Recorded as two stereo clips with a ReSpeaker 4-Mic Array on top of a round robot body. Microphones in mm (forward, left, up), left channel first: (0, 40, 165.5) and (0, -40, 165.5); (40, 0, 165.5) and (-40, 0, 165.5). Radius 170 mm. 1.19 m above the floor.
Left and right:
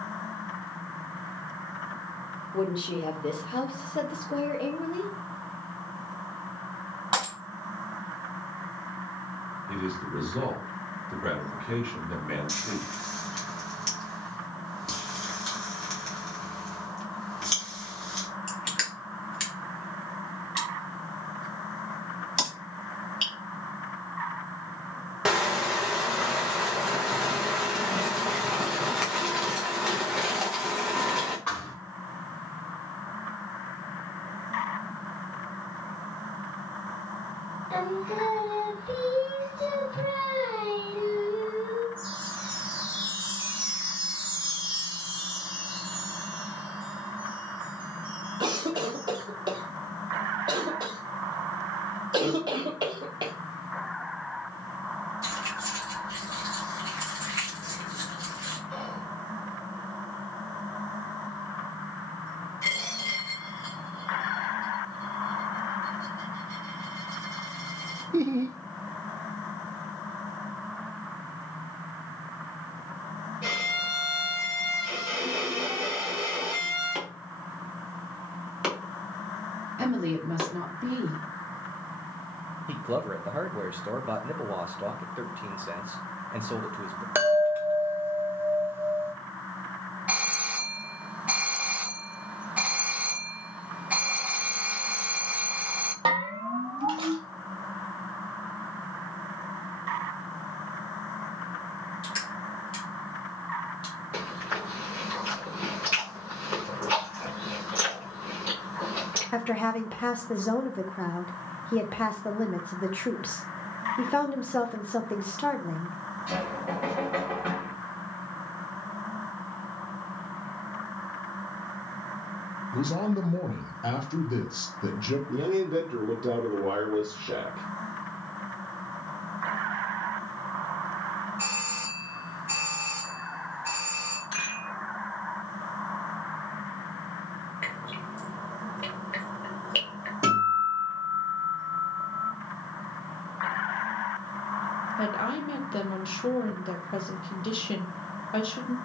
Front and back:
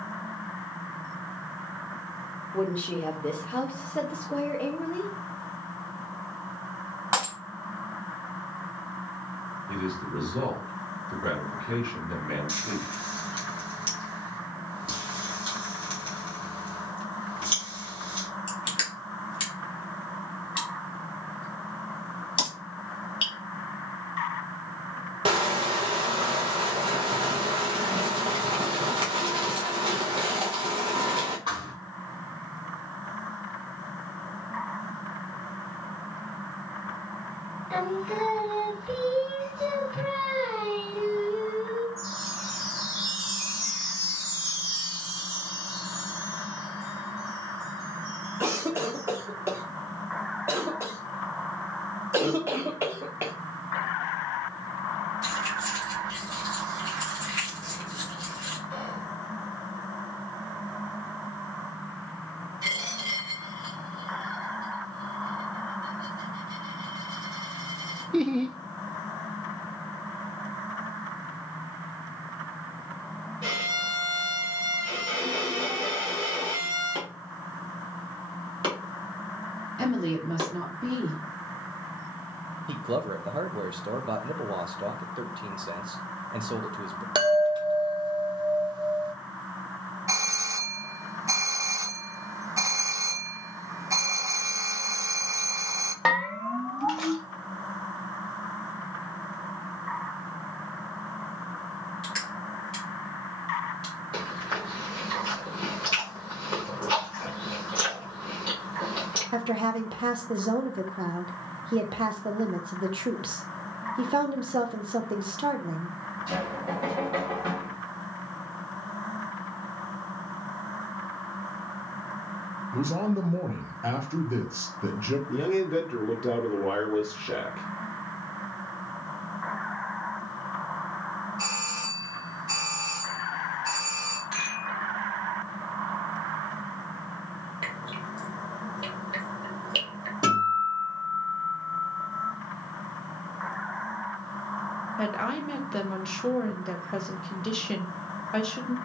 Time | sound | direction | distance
2.5 | a woman speaking | 70° left | 1.3 m
7.1 | breaking glass | 125° right | 2.5 m
9.7 | a man speaking | 160° right | 3 m
12.5 | frying | 175° left | 1.5 m
18.5 | crushing | 5° left | 1.2 m
25.2 | crushing | 175° right | 0.8 m
31.5 | a thud | 165° left | 0.6 m
37.7 | singing | 105° left | 2 m
42.0 | a chime | 100° right | 0.9 m
48.4 | a cough | 120° right | 1.1 m
55.2 | keys jangling | 140° right | 1.9 m
58.7 | whispering | 170° left | 2.0 m
62.6 | a dropped coin | 145° left | 0.8 m
68.1 | laughter | 100° right | 0.5 m
73.4 | a violin | 155° right | 2.5 m
77.0 | chopping | 175° right | 1.7 m
79.8 | a woman speaking | 150° right | 2.5 m
82.7 | a man speaking | 160° right | 0.5 m
87.2 | a chime | 155° right | 0.6 m
90.1 | a doorbell | 155° right | 0.6 m
96.0 | a bell | 95° right | 0.9 m
102.0 | crushing | 85° left | 1.0 m
104.1 | chewing | 155° right | 2 m
109.3 | a woman speaking | 160° left | 0.6 m
116.3 | knocking | 160° right | 2 m
122.7 | a man speaking | 120° left | 0.8 m
125.3 | a man speaking | 85° right | 0.7 m
131.4 | a doorbell | 150° right | 1.6 m
134.3 | a rattle | 95° left | 1.5 m
137.6 | dripping | 155° left | 0.6 m
140.2 | a guitar | 145° right | 2 m
145.0 | a woman speaking | 80° left | 0.8 m